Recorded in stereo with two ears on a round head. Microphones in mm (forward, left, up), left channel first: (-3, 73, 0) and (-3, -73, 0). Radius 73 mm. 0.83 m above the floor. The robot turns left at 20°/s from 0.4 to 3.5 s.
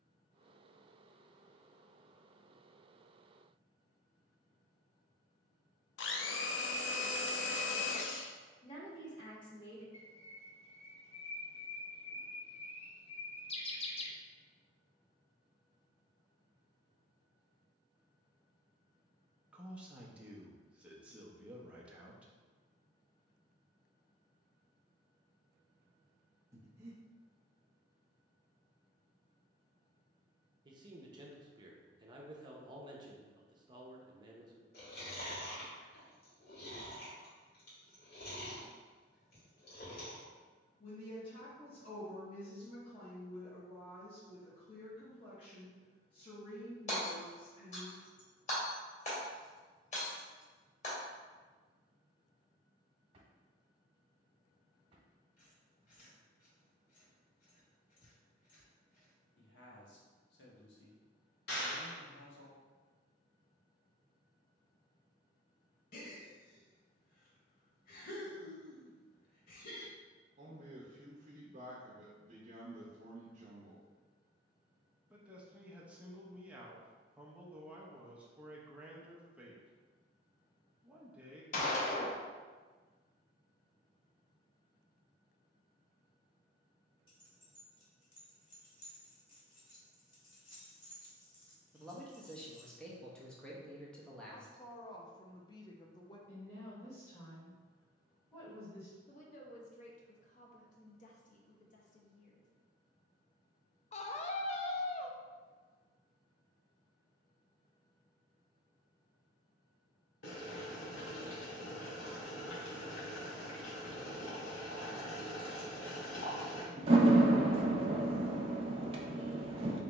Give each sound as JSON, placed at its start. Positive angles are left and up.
{"t": 6.0, "sound": "a blender", "side_deg": 80, "distance_m": 0.5}
{"t": 8.6, "sound": "a woman speaking", "side_deg": 25, "distance_m": 1.0}
{"t": 9.9, "sound": "a bird", "side_deg": 35, "distance_m": 0.6}
{"t": 19.5, "sound": "a man speaking", "side_deg": -5, "distance_m": 0.7}
{"t": 26.5, "sound": "breathing", "side_deg": -15, "distance_m": 0.7}
{"t": 30.6, "sound": "a man speaking", "side_deg": -25, "distance_m": 0.6}
{"t": 34.7, "sound": "chewing", "side_deg": 60, "distance_m": 1.7}
{"t": 40.8, "sound": "a woman speaking", "side_deg": 30, "distance_m": 1.0}
{"t": 46.9, "sound": "hammering", "side_deg": 45, "distance_m": 1.8}
{"t": 53.1, "sound": "a drawer", "side_deg": -35, "distance_m": 1.2}
{"t": 55.4, "sound": "a squeak", "side_deg": 50, "distance_m": 1.7}
{"t": 59.4, "sound": "a man speaking", "side_deg": 70, "distance_m": 1.3}
{"t": 61.5, "sound": "a clap", "side_deg": 70, "distance_m": 1.9}
{"t": 65.9, "sound": "a gasp", "side_deg": 55, "distance_m": 1.0}
{"t": 70.4, "sound": "a man speaking", "side_deg": -45, "distance_m": 0.8}
{"t": 75.1, "sound": "a man speaking", "side_deg": -5, "distance_m": 0.7}
{"t": 81.5, "sound": "a gunshot", "side_deg": 45, "distance_m": 0.8}
{"t": 87.1, "sound": "keys jangling", "side_deg": 30, "distance_m": 1.4}
{"t": 91.7, "sound": "a man speaking", "side_deg": 5, "distance_m": 0.9}
{"t": 94.3, "sound": "a woman speaking", "side_deg": 25, "distance_m": 0.6}
{"t": 96.3, "sound": "a woman speaking", "side_deg": 20, "distance_m": 1.1}
{"t": 99.1, "sound": "a woman speaking", "side_deg": 45, "distance_m": 0.9}
{"t": 103.9, "sound": "a scream", "side_deg": 40, "distance_m": 0.5}
{"t": 110.2, "sound": "boiling", "side_deg": 85, "distance_m": 1.4}
{"t": 116.8, "sound": "a door slam", "side_deg": -30, "distance_m": 0.5}